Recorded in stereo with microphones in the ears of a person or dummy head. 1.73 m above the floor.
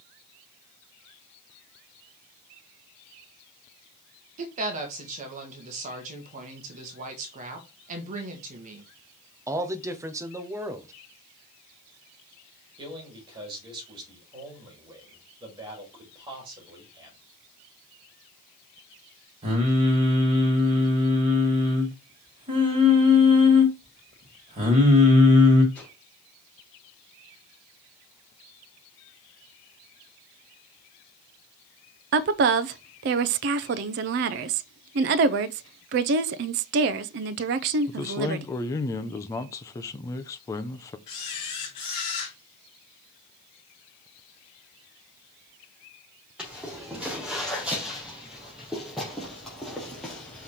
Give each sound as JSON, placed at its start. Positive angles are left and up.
{"t": 4.4, "sound": "a woman speaking", "side_deg": -40, "distance_m": 2.0}
{"t": 9.5, "sound": "a man speaking", "side_deg": -15, "distance_m": 1.2}
{"t": 12.8, "sound": "a man speaking", "side_deg": -25, "distance_m": 4.0}
{"t": 19.4, "sound": "singing", "side_deg": -25, "distance_m": 1.7}
{"t": 25.7, "sound": "a whoosh", "side_deg": 10, "distance_m": 4.5}
{"t": 32.1, "sound": "a woman speaking", "side_deg": -40, "distance_m": 0.7}
{"t": 37.9, "sound": "a man speaking", "side_deg": 20, "distance_m": 0.8}
{"t": 41.1, "sound": "a camera shutter", "side_deg": 20, "distance_m": 1.4}
{"t": 46.4, "sound": "footsteps", "side_deg": -5, "distance_m": 5.0}